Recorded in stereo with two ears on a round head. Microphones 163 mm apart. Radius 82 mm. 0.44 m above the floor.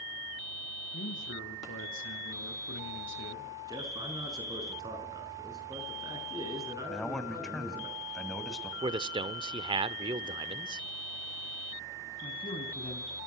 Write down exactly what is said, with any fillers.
"Me too," replied Samuel, putting in his head. "Jeff, I'm not supposed to talk about this, but the fact is that I Now when returned, I noticed them. Were the stones he had real diamonds? I feel it to them.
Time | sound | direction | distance
0.9 | a man speaking | 75° left (ahead or behind) | 5.5 m
3.7 | a man speaking | 20° right (ahead or behind) | 7 m
6.9 | a man speaking | 5° left (ahead or behind) | 3 m
8.8 | a man speaking | 25° right (ahead or behind) | 1.0 m
12.2 | a man speaking | 30° left (ahead or behind) | 4.5 m